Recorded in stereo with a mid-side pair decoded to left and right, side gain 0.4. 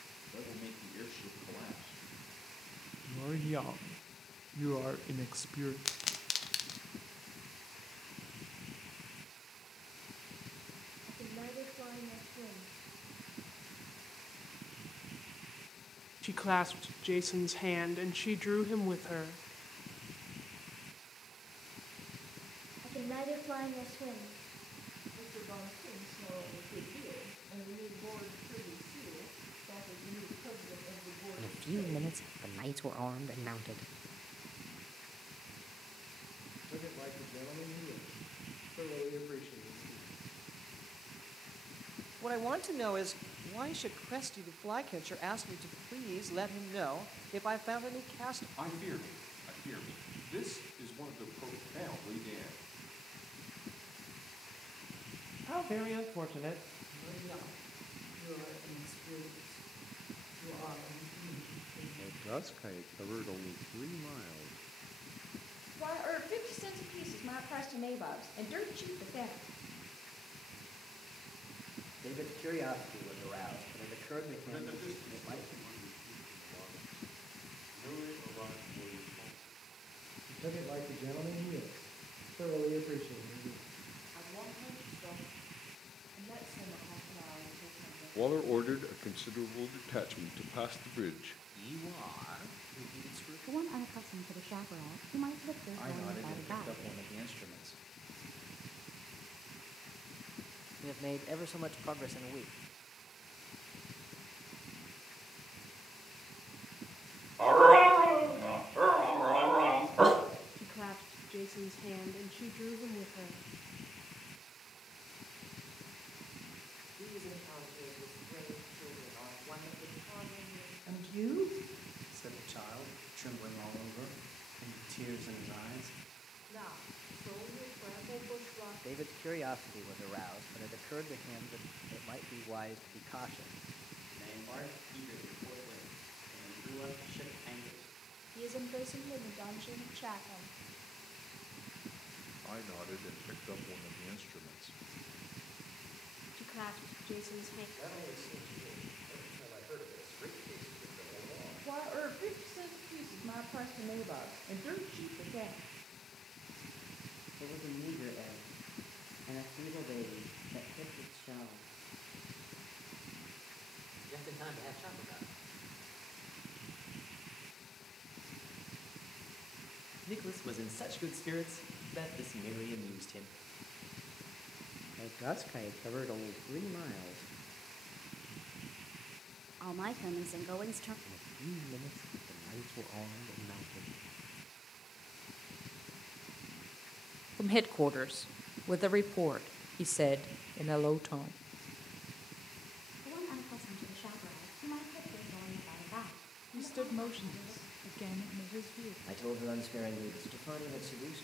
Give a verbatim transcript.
What will make the airship collapse? You are young. You are inexperienced. She clasped Jason's hand and she drew him with her. I can neither fly nor swim. Mister Bonson saw a good deal, and the new board privy seal thought that the new president of the board. In a few minutes, the knights were armed and mounted. Took it like the gentleman he is. Thoroughly appreciated. What I want to know is, why should Cresty the flycatcher ask me to please let him know if I found any cast? I fear me. I fear me. This is one of the profoundly damned. How very unfortunate. Very young. You are inexperienced. You are uneasy. A dust kite covered only three miles. Why, or fifty cents a piece is my price to nabobs, and dirt cheap at that. David's curiosity was aroused, but it occurred to him that this might be He took it like the gentleman he is. Thoroughly appreciated. I want him to stop. And that's him a half an hour until Sunday. Waller ordered a considerable detachment to pass the bridge. You are? For one unaccustomed to the chaparral, who might slip through I nodded and picked up one of the instruments. We have made ever so much progress in a week. She clasped Jason's hand and she drew him with her. These encounters with strange children are wonderful harmony. And you? Said the child, trembling all over, and with tears in his eyes. Now, David's curiosity was aroused, but it occurred to him that it might be wise to be cautious. Name Art eager to report wind, and drew up the ship anchors. He is imprisoned in the dungeon of Chatham. I nodded and picked up one of the instruments. She clasped Jason's hand. That only seems to me. Every time I heard of it, straight cases have been all wrong. Why, or fifty cents a piece is my price to nabobs, and dirt cheap at that. It was a meager egg, and a feeble baby that tipped its shell. Just in time to have supper done. Nicholas was in such good spirits that this merely amused him. A dust kite covered only three miles. All my comings and goings turned. In a few minutes, the knights were armed and mounted. From headquarters, with a report, he said in a low tone. For one unaccustomed to the chaparral, you might have been going about a bath. He stood motionless, again in his view. I told her unsparingly that such a finding had seduced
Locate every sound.
0.3 s a man speaking: 55° left, 1.9 m
3.1 s a woman speaking: straight ahead, 0.6 m
5.8 s a pop: 55° left, 0.9 m
11.1 s a woman speaking: 55° right, 0.8 m
16.2 s a woman speaking: 25° left, 0.6 m
22.8 s a woman speaking: 50° right, 2.5 m
25.1 s a woman speaking: 25° right, 2.5 m
31.4 s a man speaking: 30° right, 0.6 m
36.6 s a man speaking: 45° left, 1.9 m
42.2 s a man speaking: 40° right, 0.6 m
48.6 s a man speaking: straight ahead, 2.5 m
55.5 s a man speaking: 5° left, 0.9 m
56.9 s a woman speaking: 20° right, 4.5 m
62.0 s a man speaking: 5° right, 0.7 m
65.8 s a woman speaking: 65° left, 1.6 m
72.0 s a man speaking: 5° right, 2.5 m
74.5 s a man speaking: 20° right, 4.5 m
80.3 s a man speaking: 45° right, 1.4 m
84.1 s a woman speaking: 20° right, 2.5 m
88.2 s a man speaking: 60° left, 0.6 m
91.5 s a man speaking: 5° right, 1.2 m
93.5 s a woman speaking: 60° right, 0.5 m
95.8 s a man speaking: 20° right, 1.8 m
100.8 s a man speaking: 5° left, 0.6 m
107.4 s a dog barking: 25° right, 2.5 m
110.6 s a woman speaking: 20° left, 0.8 m
117.0 s a woman speaking: 20° left, 3 m
120.9 s a man speaking: 65° right, 1.6 m
126.5 s a woman speaking: 35° right, 4 m
128.8 s a man speaking: 20° right, 0.6 m
134.1 s a man speaking: 25° right, 4 m
138.3 s a woman speaking: 35° right, 1.3 m
142.4 s a man speaking: 10° left, 1.2 m
146.4 s a woman speaking: 70° left, 0.8 m
147.8 s a man speaking: 30° right, 4 m
151.7 s a woman speaking: 60° right, 1.1 m
157.4 s a man speaking: 65° left, 1.0 m
164.1 s a man speaking: 30° right, 4 m
170.1 s a man speaking: 25° left, 1.6 m
175.0 s a man speaking: 25° left, 1.0 m
179.6 s a woman speaking: 50° right, 0.6 m
181.1 s a man speaking: 25° right, 0.6 m
187.4 s a woman speaking: straight ahead, 0.5 m
193.1 s a woman speaking: 60° left, 1.8 m
196.5 s a woman speaking: 30° left, 0.8 m
199.1 s a man speaking: 15° left, 1.8 m